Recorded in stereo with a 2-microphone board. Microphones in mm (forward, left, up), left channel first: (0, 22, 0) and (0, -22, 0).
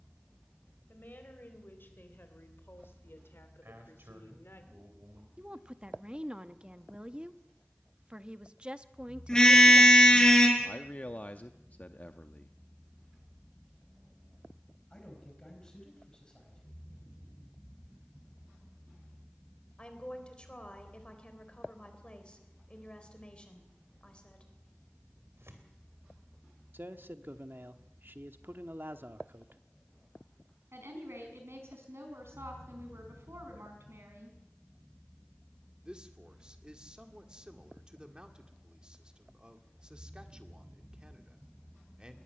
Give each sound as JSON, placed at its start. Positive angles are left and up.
{"t": 0.9, "sound": "a woman speaking", "side_deg": 45, "distance_m": 4.0}
{"t": 3.6, "sound": "a man speaking", "side_deg": -55, "distance_m": 3.5}
{"t": 5.4, "sound": "a woman speaking", "side_deg": -25, "distance_m": 0.8}
{"t": 9.3, "sound": "a car horn", "side_deg": 20, "distance_m": 4.5}
{"t": 10.6, "sound": "a man speaking", "side_deg": 35, "distance_m": 0.7}
{"t": 14.9, "sound": "a man speaking", "side_deg": 15, "distance_m": 4.5}
{"t": 19.8, "sound": "a woman speaking", "side_deg": 25, "distance_m": 3.5}
{"t": 25.4, "sound": "tearing paper", "side_deg": -75, "distance_m": 3.0}
{"t": 26.7, "sound": "a man speaking", "side_deg": -55, "distance_m": 1.0}
{"t": 30.7, "sound": "a woman speaking", "side_deg": -75, "distance_m": 5.0}
{"t": 35.9, "sound": "a man speaking", "side_deg": -25, "distance_m": 1.9}